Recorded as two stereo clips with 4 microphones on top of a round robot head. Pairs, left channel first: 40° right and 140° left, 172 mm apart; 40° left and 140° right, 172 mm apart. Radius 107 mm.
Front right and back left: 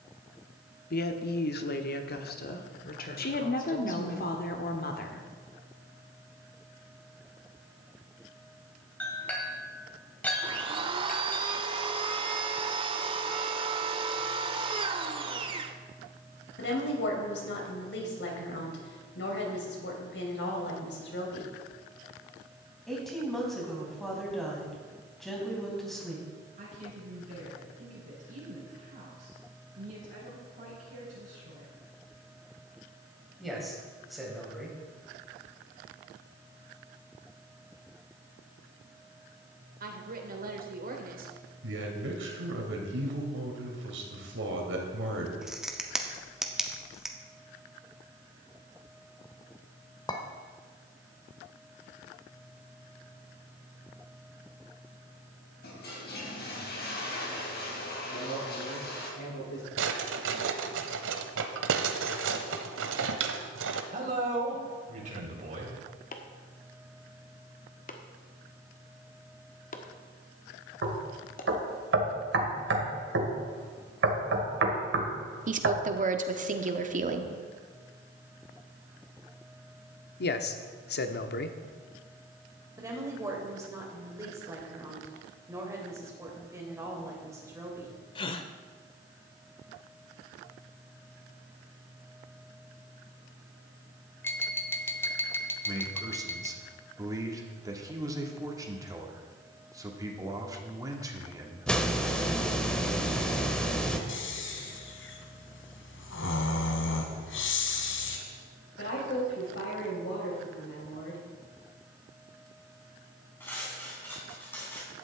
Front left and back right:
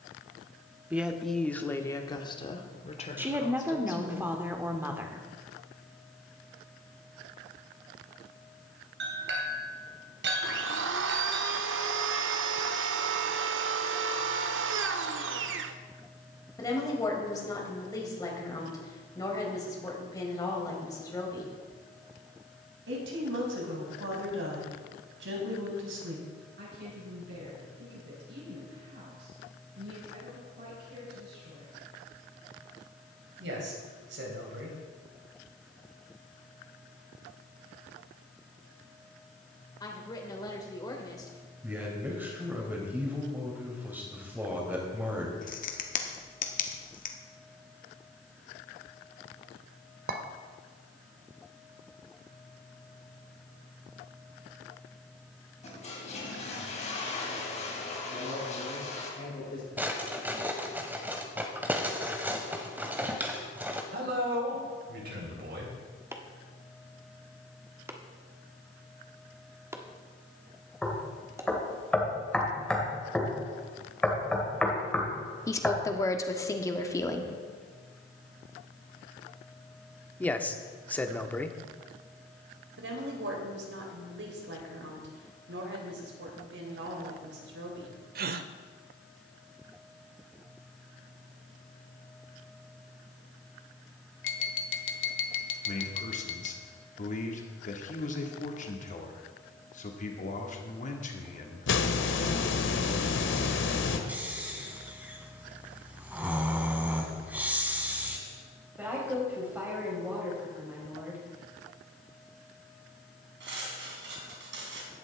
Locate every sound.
0.9 s a woman speaking: 60° right, 1.3 m; by 4.2 s straight ahead, 2.5 m
3.2 s a woman speaking: 60° right, 1.8 m
9.0 s a clink: 120° right, 2.5 m
10.4 s a blender: 155° right, 0.7 m
16.6 s a woman speaking: 30° right, 4 m
22.9 s a woman speaking: 130° right, 4 m
26.6 s a woman speaking: 175° right, 7.5 m
33.4 s a man speaking: 130° right, 4.5 m
39.8 s a woman speaking: 110° left, 2.5 m
41.6 s a man speaking: 140° left, 3 m
45.4 s a crack: 55° left, 1.7 m
50.1 s a clink: 105° right, 1.5 m
55.6 s a toilet flushing: 10° right, 3.5 m
58.1 s a man speaking: 20° right, 6.5 m
59.8 s a drawer: 140° left, 1.1 m
63.9 s a man speaking: 170° right, 4 m
66.1 s chopping: 65° right, 1.5 m
70.8 s knocking: 125° left, 2.5 m
75.5 s a woman speaking: 110° left, 1.4 m
80.2 s a man speaking: 40° right, 1.2 m
82.8 s a woman speaking: 145° right, 3.5 m
88.2 s a gasp: 105° right, 0.7 m
94.2 s tapping: 40° left, 1.0 m
95.7 s a man speaking: 75° left, 2 m
101.7 s a hiss: 45° left, 1.5 m
104.1 s snoring: 60° right, 1.5 m
108.8 s a woman speaking: 60° right, 4 m
113.4 s cutlery clinking: 120° right, 4 m